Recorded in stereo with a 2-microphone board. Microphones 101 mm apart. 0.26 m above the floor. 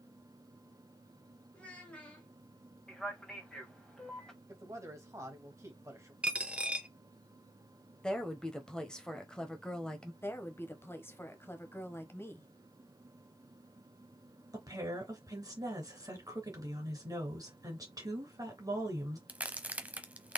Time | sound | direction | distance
1.5 | a child speaking | 15° left (ahead or behind) | 2 m
2.9 | a man speaking | 5° left (ahead or behind) | 1.2 m
4.5 | a man speaking | 30° right (ahead or behind) | 1.8 m
6.2 | a dropped coin | 10° right (ahead or behind) | 0.8 m
8.0 | a woman speaking | 10° left (ahead or behind) | 1.2 m
10.2 | a woman speaking | 25° left (ahead or behind) | 1.1 m
14.5 | a woman speaking | 35° right (ahead or behind) | 2.5 m
19.3 | a crack | 15° right (ahead or behind) | 0.7 m